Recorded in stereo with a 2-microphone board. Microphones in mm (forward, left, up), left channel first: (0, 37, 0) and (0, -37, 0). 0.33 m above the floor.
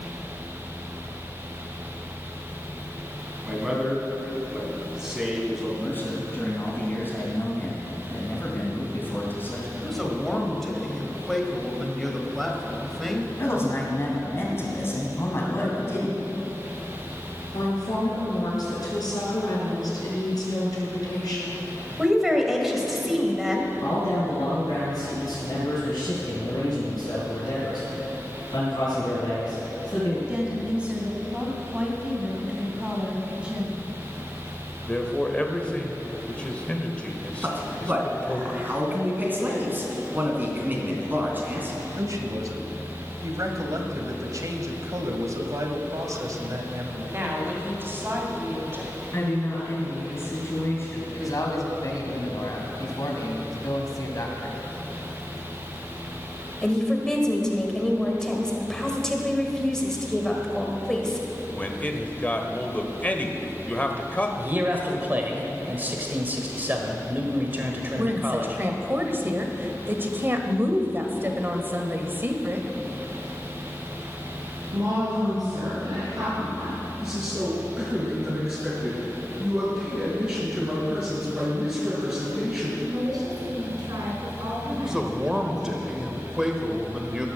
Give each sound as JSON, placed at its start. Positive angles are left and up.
{"t": 3.5, "sound": "a man speaking", "side_deg": -10, "distance_m": 3.0}
{"t": 5.8, "sound": "a man speaking", "side_deg": 30, "distance_m": 3.5}
{"t": 9.8, "sound": "a man speaking", "side_deg": 5, "distance_m": 1.6}
{"t": 13.4, "sound": "a man speaking", "side_deg": 35, "distance_m": 3.0}
{"t": 17.5, "sound": "a woman speaking", "side_deg": 65, "distance_m": 4.5}
{"t": 22.0, "sound": "a woman speaking", "side_deg": -5, "distance_m": 1.8}
{"t": 23.8, "sound": "a man speaking", "side_deg": 70, "distance_m": 4.5}
{"t": 30.3, "sound": "a woman speaking", "side_deg": -10, "distance_m": 2.5}
{"t": 34.9, "sound": "a man speaking", "side_deg": 15, "distance_m": 1.2}
{"t": 37.4, "sound": "a man speaking", "side_deg": -30, "distance_m": 2.5}
{"t": 41.9, "sound": "a man speaking", "side_deg": -55, "distance_m": 1.5}
{"t": 47.1, "sound": "a woman speaking", "side_deg": -30, "distance_m": 2.5}
{"t": 49.1, "sound": "a woman speaking", "side_deg": 40, "distance_m": 5.5}
{"t": 51.1, "sound": "a man speaking", "side_deg": 55, "distance_m": 2.0}
{"t": 56.6, "sound": "a woman speaking", "side_deg": 10, "distance_m": 1.7}
{"t": 61.6, "sound": "a man speaking", "side_deg": 20, "distance_m": 1.0}
{"t": 64.4, "sound": "a man speaking", "side_deg": -30, "distance_m": 1.2}
{"t": 68.0, "sound": "a woman speaking", "side_deg": -30, "distance_m": 1.1}
{"t": 74.7, "sound": "a woman speaking", "side_deg": -65, "distance_m": 4.5}
{"t": 77.0, "sound": "a man speaking", "side_deg": -20, "distance_m": 4.0}
{"t": 82.8, "sound": "a woman speaking", "side_deg": -65, "distance_m": 3.5}
{"t": 84.7, "sound": "a man speaking", "side_deg": -10, "distance_m": 1.0}